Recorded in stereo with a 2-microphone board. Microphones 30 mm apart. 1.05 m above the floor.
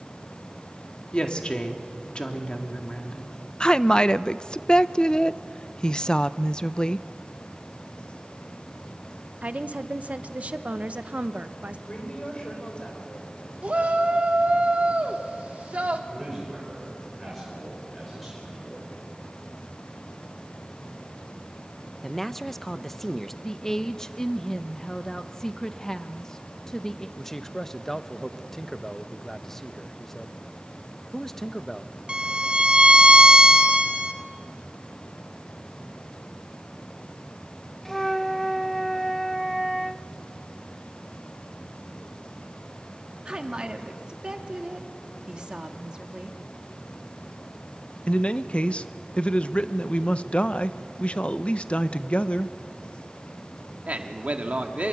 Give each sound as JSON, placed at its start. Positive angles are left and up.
{"t": 1.1, "sound": "a woman speaking", "side_deg": 35, "distance_m": 2.0}
{"t": 3.6, "sound": "a woman speaking", "side_deg": 30, "distance_m": 0.5}
{"t": 9.4, "sound": "a woman speaking", "side_deg": -50, "distance_m": 1.0}
{"t": 11.9, "sound": "a woman speaking", "side_deg": 35, "distance_m": 5.0}
{"t": 13.6, "sound": "a shout", "side_deg": -50, "distance_m": 2.5}
{"t": 16.1, "sound": "a man speaking", "side_deg": -5, "distance_m": 5.0}
{"t": 22.0, "sound": "a woman speaking", "side_deg": 10, "distance_m": 0.8}
{"t": 23.4, "sound": "a woman speaking", "side_deg": 20, "distance_m": 0.8}
{"t": 27.2, "sound": "a man speaking", "side_deg": 10, "distance_m": 0.7}
{"t": 32.1, "sound": "a violin", "side_deg": -35, "distance_m": 1.2}
{"t": 37.9, "sound": "a flute", "side_deg": 5, "distance_m": 0.5}
{"t": 43.2, "sound": "a woman speaking", "side_deg": -30, "distance_m": 1.8}
{"t": 48.1, "sound": "a man speaking", "side_deg": 45, "distance_m": 0.7}
{"t": 53.9, "sound": "a man speaking", "side_deg": -55, "distance_m": 1.9}